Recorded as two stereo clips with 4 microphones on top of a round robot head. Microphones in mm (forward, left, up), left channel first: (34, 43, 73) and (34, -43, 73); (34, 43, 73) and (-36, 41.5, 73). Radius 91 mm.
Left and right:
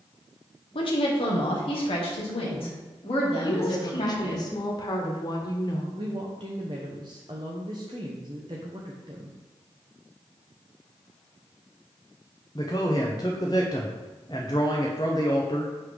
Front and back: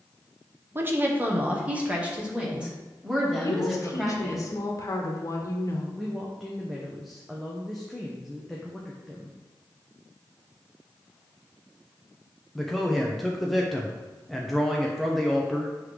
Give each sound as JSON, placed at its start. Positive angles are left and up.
{"t": 0.8, "sound": "a woman speaking", "azimuth_deg": 125, "distance_m": 1.1}
{"t": 3.4, "sound": "a woman speaking", "azimuth_deg": 45, "distance_m": 1.3}
{"t": 6.0, "sound": "a woman speaking", "azimuth_deg": -90, "distance_m": 0.7}
{"t": 12.6, "sound": "a man speaking", "azimuth_deg": 90, "distance_m": 0.6}